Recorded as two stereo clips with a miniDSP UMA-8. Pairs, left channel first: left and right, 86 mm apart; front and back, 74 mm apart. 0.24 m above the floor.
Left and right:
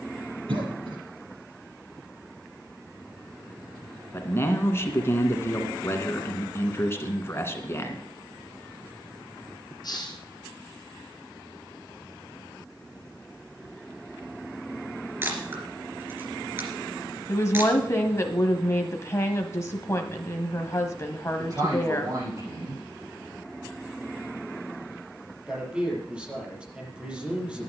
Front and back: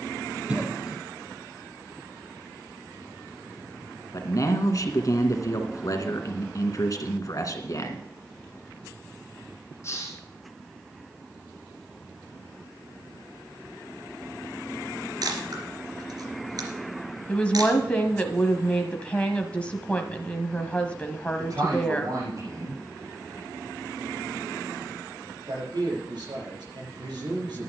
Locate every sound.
0.5 s a cough: 100° right, 5 m
4.1 s a man speaking: 35° left, 2 m
9.8 s a hiss: 50° left, 2.5 m
15.2 s a camera shutter: 155° right, 3 m
17.3 s a woman speaking: 60° left, 1.1 m
21.4 s a man speaking: 145° right, 8 m
25.5 s a man speaking: 170° right, 6.5 m